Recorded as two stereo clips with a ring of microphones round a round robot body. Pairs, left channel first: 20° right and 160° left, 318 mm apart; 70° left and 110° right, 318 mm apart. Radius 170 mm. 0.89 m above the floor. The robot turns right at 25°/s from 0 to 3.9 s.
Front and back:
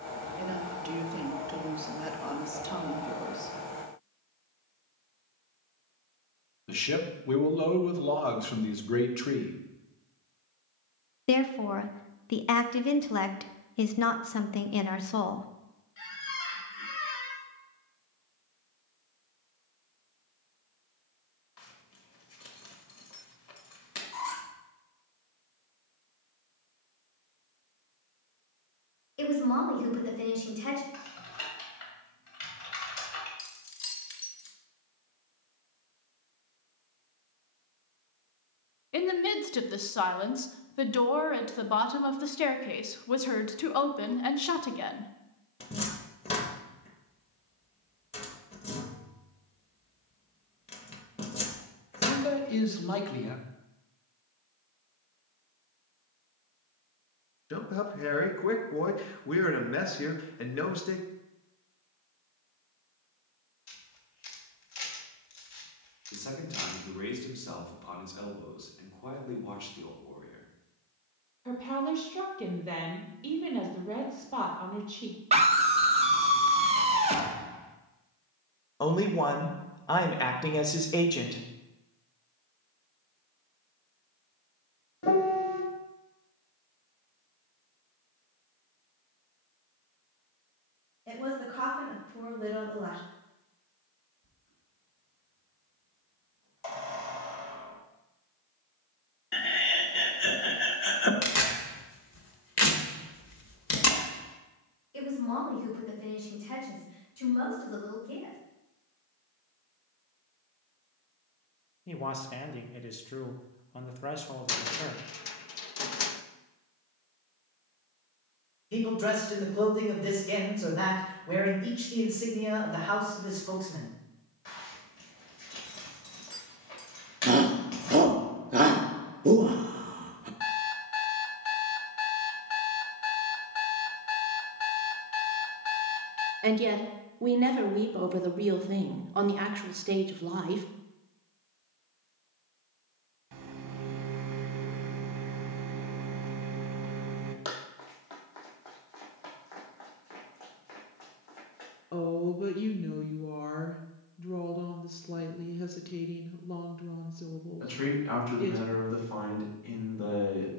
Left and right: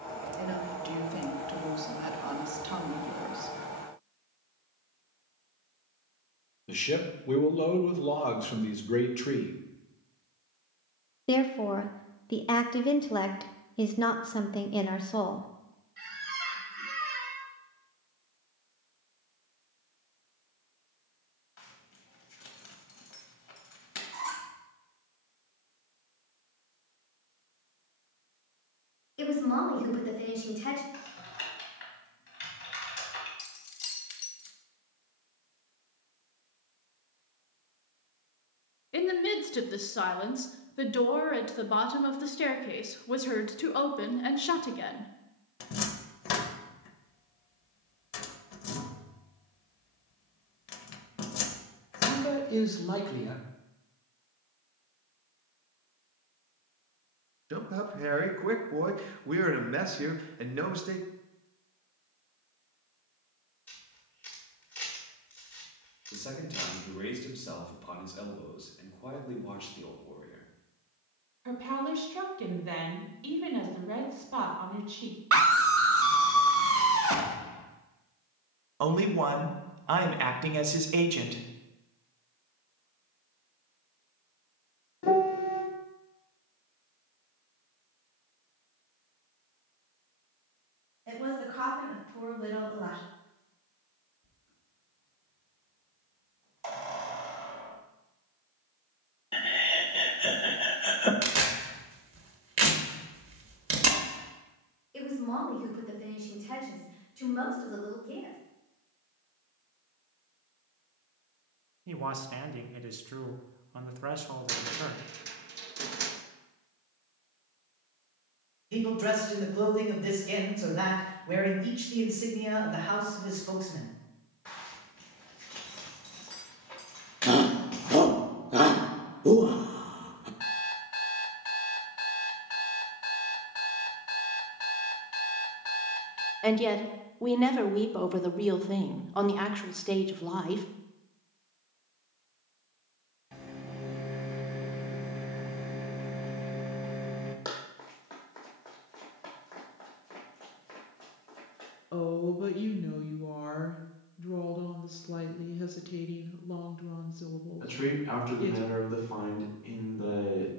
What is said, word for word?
enough, do you think, to loosen that honest tongue of yours? The ship we will load with logs from these great trees. Therefore, the active intellect is not something in our soul. It was Molly who put the finishing touch. In the midst of this silence, the door at the bottom of the staircase was heard to open and shut again. Whoever is likelier? Jump up, Harry. Quick, boy. We are in a mess here, and no mistake. The second time he raised himself upon his elbows and quietly watched the old warrior. Her pallor struck him then, even as the red spot on her cheek. Only one. I am acting as his agent. It was the coffin of poor little Elisha. It was Molly who put the finishing touches to most of the little gifts. He was standing, it is true, on the threshold of the church. People dressed in the clothing of this gens or that, wearing each the insignia of the house of his spokesman. And yet, we never weep over the real thing, on the actual stage of life. Oh, but you know you are, drawled on the slightly hesitating, long-drawn syllables. A trait after the manner of the find in the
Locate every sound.
0.4 s a woman speaking: 155° right, 1.1 m; by 3.6 s 75° right, 1.1 m
6.7 s a man speaking: 5° left, 0.9 m
11.3 s a woman speaking: 5° right, 0.5 m
16.0 s a squeak: 50° right, 1.3 m
21.6 s a zipper: 20° left, 1.3 m
24.1 s a squeak: 60° right, 1.5 m
29.2 s a woman speaking: 10° left, 1.8 m
30.9 s typing on a keyboard: 10° left, 1.9 m
33.4 s keys jangling: 30° left, 0.9 m
38.9 s a woman speaking: 10° left, 0.6 m
45.6 s a cupboard door: 50° left, 0.6 m
52.0 s a man speaking: 10° right, 1.0 m
57.5 s a man speaking: 65° right, 0.9 m
63.7 s a camera shutter: 20° right, 1.5 m
66.1 s a man speaking: 5° right, 1.8 m
71.5 s a woman speaking: 100° right, 1.4 m
75.3 s a scream: 140° right, 1.2 m
78.8 s a man speaking: 100° right, 0.9 m
85.0 s a piano: 25° left, 1.3 m
91.1 s a woman speaking: 90° right, 2.5 m
94.2 s a squeak: 65° right, 2.5 m
99.3 s laughter: straight ahead, 1.2 m
101.2 s tearing paper: 65° right, 1.0 m
104.9 s a woman speaking: 25° right, 4 m
111.9 s a man speaking: 90° right, 0.9 m
114.5 s a cupboard door: 55° right, 0.5 m
118.7 s a man speaking: 70° right, 3.5 m
124.5 s a zipper: 20° right, 2.5 m
127.3 s a shout: 165° right, 0.8 m
130.4 s an alarm clock: 30° left, 0.8 m
136.4 s a woman speaking: 155° left, 0.7 m
143.3 s a microwave: 160° left, 0.9 m
147.4 s running footsteps: 10° right, 1.6 m
151.9 s a woman speaking: 30° left, 0.7 m
157.6 s a man speaking: straight ahead, 3.5 m